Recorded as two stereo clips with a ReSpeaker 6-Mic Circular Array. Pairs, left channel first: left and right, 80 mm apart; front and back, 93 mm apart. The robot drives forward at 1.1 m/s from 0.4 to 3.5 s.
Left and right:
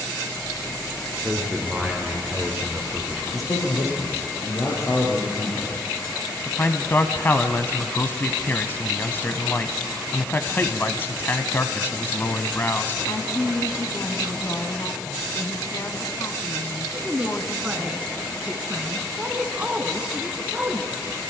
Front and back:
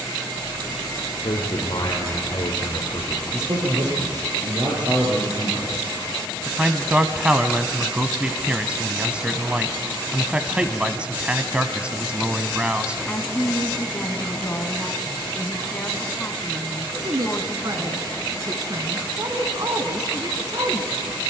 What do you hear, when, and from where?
1.2 s a man speaking: 5° right, 4 m; by 3.2 s 20° right, 2 m
3.3 s a man speaking: 140° left, 5 m
6.5 s a man speaking: 115° left, 1.1 m
13.1 s a woman speaking: 70° left, 1.8 m
16.9 s a woman speaking: 160° right, 1.5 m